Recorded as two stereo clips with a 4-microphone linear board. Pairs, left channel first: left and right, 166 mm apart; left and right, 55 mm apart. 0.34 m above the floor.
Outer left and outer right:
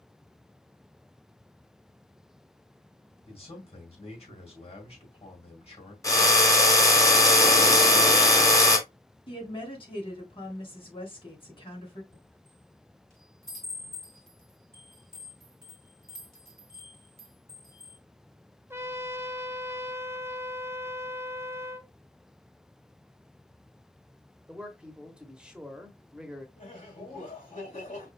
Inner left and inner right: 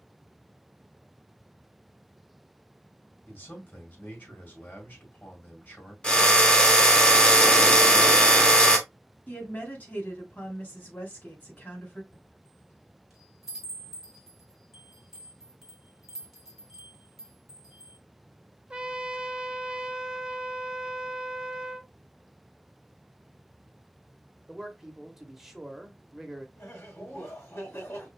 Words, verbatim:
In some things, nature has lavished upon them charm. He had meditated upon Missus Westgate's account of her. The work people, to be sure, rigor.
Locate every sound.
3.3 s a man speaking: 35° left (ahead or behind), 2.5 m
6.0 s a drill: 20° left (ahead or behind), 1.0 m
9.3 s a woman speaking: 30° left (ahead or behind), 2 m
12.1 s a chime: centre (ahead or behind), 4.5 m
18.7 s a trumpet: 15° right (ahead or behind), 0.5 m
24.5 s a man speaking: 5° right (ahead or behind), 0.9 m
26.6 s laughter: 40° left (ahead or behind), 2 m